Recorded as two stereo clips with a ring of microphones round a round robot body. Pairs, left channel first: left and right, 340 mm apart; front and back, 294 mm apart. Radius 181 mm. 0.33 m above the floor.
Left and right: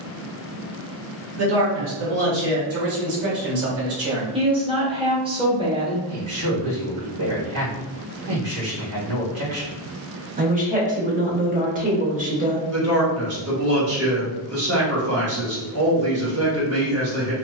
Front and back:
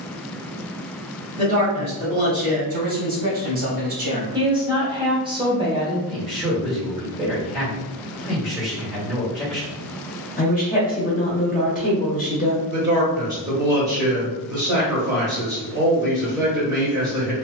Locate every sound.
1.4 s a man speaking: 65° right, 1.7 m
2.7 s a man speaking: 125° right, 1.6 m
4.3 s a woman speaking: 135° right, 1.1 m
6.1 s a man speaking: 90° right, 2.0 m
10.4 s a woman speaking: 40° right, 1.0 m
12.7 s a man speaking: 105° right, 1.7 m